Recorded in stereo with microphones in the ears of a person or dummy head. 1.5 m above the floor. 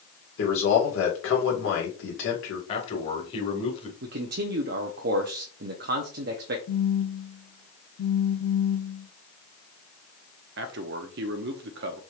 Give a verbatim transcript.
They resolved that, come what might, the attempt to... Afterward, he removed the... We continued our course in the constant expect... Afterward, he removed the cover.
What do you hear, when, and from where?
0.4 s a man speaking: 80° left, 1.7 m
2.7 s a man speaking: 35° left (ahead or behind), 1.5 m
4.0 s a man speaking: 50° right (ahead or behind), 0.6 m
6.7 s a phone buzzing: 80° left, 0.9 m
10.6 s a man speaking: 65° right (ahead or behind), 0.5 m